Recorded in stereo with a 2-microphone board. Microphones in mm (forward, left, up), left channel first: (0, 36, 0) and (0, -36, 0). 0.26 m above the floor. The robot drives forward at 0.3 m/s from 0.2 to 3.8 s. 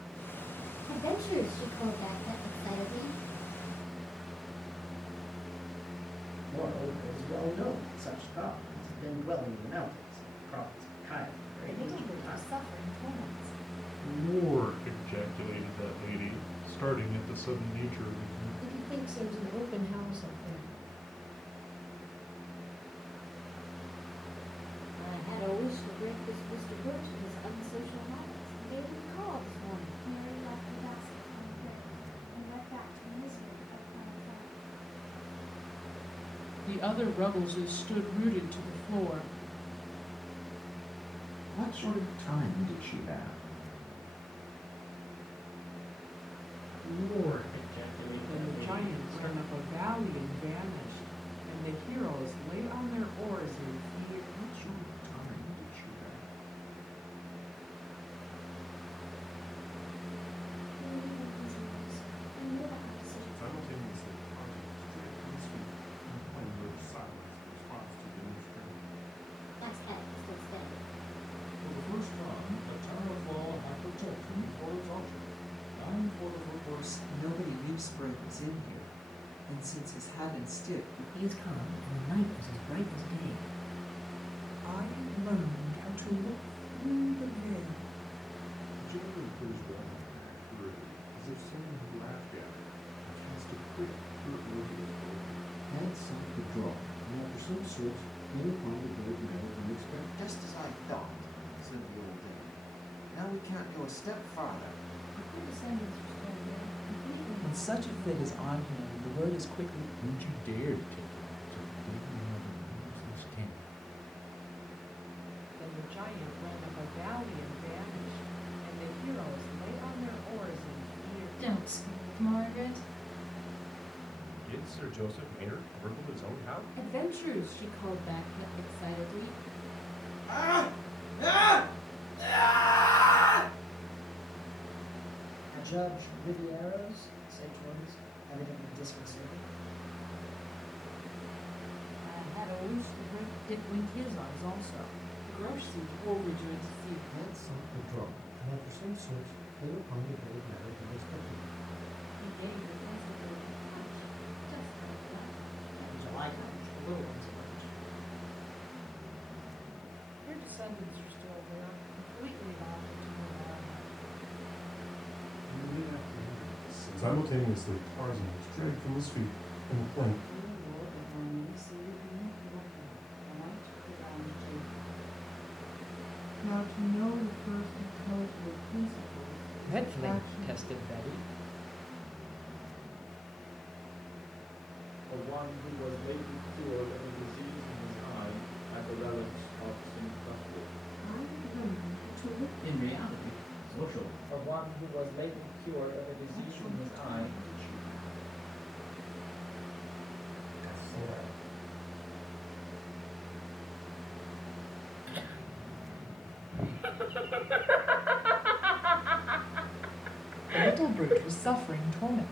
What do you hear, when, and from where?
0.9 s a woman speaking: 65° left (ahead or behind), 4 m
6.5 s a man speaking: 5° left (ahead or behind), 3 m
11.7 s a woman speaking: 25° right (ahead or behind), 1.5 m
14.0 s a man speaking: 25° left (ahead or behind), 1.7 m
18.6 s a woman speaking: 15° right (ahead or behind), 1.5 m
25.0 s a woman speaking: 60° left (ahead or behind), 4 m
30.0 s a woman speaking: 55° left (ahead or behind), 5.5 m
36.7 s a woman speaking: 20° left (ahead or behind), 1.2 m
41.5 s a man speaking: 20° left (ahead or behind), 1.4 m
46.8 s a man speaking: 65° left (ahead or behind), 3.5 m
48.3 s a woman speaking: 30° right (ahead or behind), 1.5 m
54.3 s a man speaking: 20° left (ahead or behind), 3 m
60.8 s a woman speaking: 65° left (ahead or behind), 3 m
63.4 s a man speaking: 25° left (ahead or behind), 3 m
69.6 s a woman speaking: 80° left, 5.5 m
71.6 s a man speaking: 70° left (ahead or behind), 5 m
76.6 s a woman speaking: 50° left (ahead or behind), 2.5 m
81.1 s a man speaking: 20° left (ahead or behind), 2 m
84.6 s a woman speaking: 30° right (ahead or behind), 1.2 m
88.8 s a man speaking: 45° left (ahead or behind), 3 m
95.7 s a man speaking: 45° left (ahead or behind), 2.5 m
100.2 s a man speaking: 50° left (ahead or behind), 2 m
105.3 s a woman speaking: 75° left (ahead or behind), 6 m
107.4 s a woman speaking: centre (ahead or behind), 1.0 m
110.0 s a man speaking: 25° left (ahead or behind), 1.0 m
115.6 s a woman speaking: 20° right (ahead or behind), 1.1 m
121.4 s a woman speaking: 20° left (ahead or behind), 2.5 m
124.5 s a man speaking: 5° left (ahead or behind), 1.3 m
126.8 s a woman speaking: 35° left (ahead or behind), 2 m
130.3 s a scream: 70° left (ahead or behind), 3 m
135.5 s a man speaking: 60° left (ahead or behind), 3 m
142.0 s a woman speaking: 40° right (ahead or behind), 1.2 m
143.5 s a woman speaking: 15° left (ahead or behind), 1.1 m
145.3 s a woman speaking: 30° left (ahead or behind), 4 m
147.1 s a man speaking: 50° right (ahead or behind), 1.8 m
152.2 s a woman speaking: 70° left (ahead or behind), 3.5 m
155.9 s a man speaking: 40° left (ahead or behind), 3 m
160.3 s a woman speaking: 25° right (ahead or behind), 1.2 m
165.5 s a man speaking: 80° left, 4.5 m
167.0 s a man speaking: 75° left (ahead or behind), 4 m
170.2 s a woman speaking: 45° left (ahead or behind), 4.5 m
176.4 s a woman speaking: 45° left (ahead or behind), 2.5 m
179.7 s a man speaking: 15° right (ahead or behind), 1.0 m
185.1 s a man speaking: 65° left (ahead or behind), 6 m
191.0 s a woman speaking: 50° left (ahead or behind), 4.5 m
192.6 s a man speaking: 45° left (ahead or behind), 2.5 m
194.3 s a man speaking: 70° left (ahead or behind), 5.5 m
196.3 s a man speaking: 15° left (ahead or behind), 3 m
200.6 s a man speaking: 35° right (ahead or behind), 2 m
205.1 s laughter: 25° right (ahead or behind), 1.3 m
210.5 s a woman speaking: 15° left (ahead or behind), 1.0 m